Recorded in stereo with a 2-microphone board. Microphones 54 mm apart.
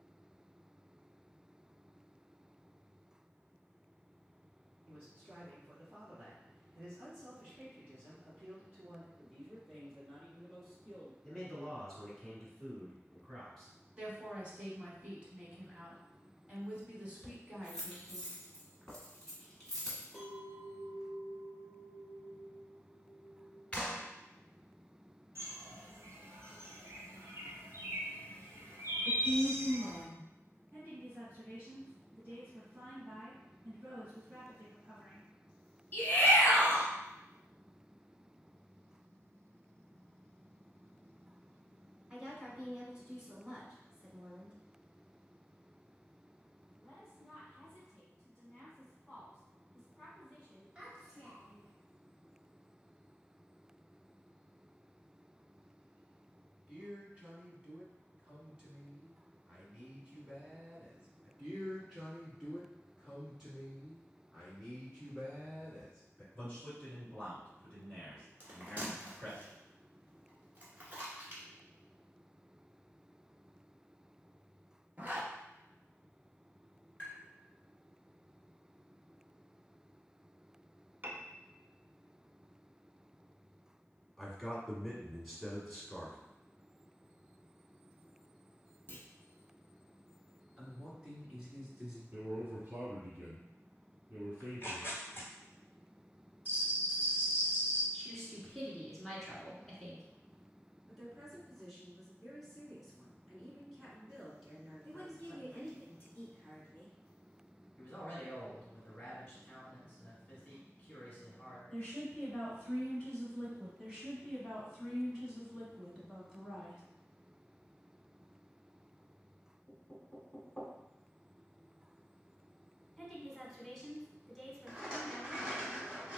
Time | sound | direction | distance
4.9 | a man speaking | 30° right (ahead or behind) | 1.8 m
9.2 | a man speaking | 5° left (ahead or behind) | 1.3 m
11.2 | a man speaking | 5° left (ahead or behind) | 1.9 m
14.0 | a woman speaking | 20° right (ahead or behind) | 1.1 m
17.2 | keys jangling | 10° left (ahead or behind) | 1.2 m
20.1 | a clink | 10° left (ahead or behind) | 1.4 m
23.7 | a clap | 25° left (ahead or behind) | 1.1 m
25.4 | a bird | 60° right (ahead or behind) | 0.9 m
29.1 | a woman speaking | 30° right (ahead or behind) | 1.5 m
30.7 | a woman speaking | 30° right (ahead or behind) | 1.8 m
35.9 | a shout | 40° left (ahead or behind) | 1.3 m
42.1 | a woman speaking | 10° right (ahead or behind) | 1.5 m
46.8 | a woman speaking | 5° right (ahead or behind) | 1.6 m
50.8 | a child speaking | 20° right (ahead or behind) | 1.4 m
56.7 | a man speaking | 15° right (ahead or behind) | 1.0 m
61.4 | a man speaking | 5° right (ahead or behind) | 1.5 m
66.3 | a man speaking | 10° left (ahead or behind) | 1.7 m
68.4 | a bell | 35° right (ahead or behind) | 1.2 m
75.0 | a zipper | 30° right (ahead or behind) | 0.9 m
77.0 | tapping | 25° left (ahead or behind) | 1.2 m
81.0 | a piano | 35° right (ahead or behind) | 0.5 m
84.2 | a man speaking | centre (ahead or behind) | 1.2 m
88.9 | a clunk | 40° left (ahead or behind) | 0.6 m
90.6 | a man speaking | 15° right (ahead or behind) | 1.9 m
92.1 | a man speaking | 35° right (ahead or behind) | 1.2 m
94.4 | tearing paper | 45° left (ahead or behind) | 1.2 m
96.5 | a bell | 35° left (ahead or behind) | 1.2 m
97.9 | a woman speaking | 5° left (ahead or behind) | 1.6 m
100.9 | a woman speaking | 5° right (ahead or behind) | 1.7 m
104.8 | a woman speaking | 30° left (ahead or behind) | 1.6 m
107.8 | a man speaking | 20° left (ahead or behind) | 1.0 m
111.7 | a woman speaking | 25° left (ahead or behind) | 1.6 m
113.8 | a woman speaking | 10° right (ahead or behind) | 1.2 m
119.7 | knocking | 20° left (ahead or behind) | 0.8 m
123.0 | a woman speaking | 5° left (ahead or behind) | 1.1 m
124.7 | a rattle | 15° right (ahead or behind) | 1.3 m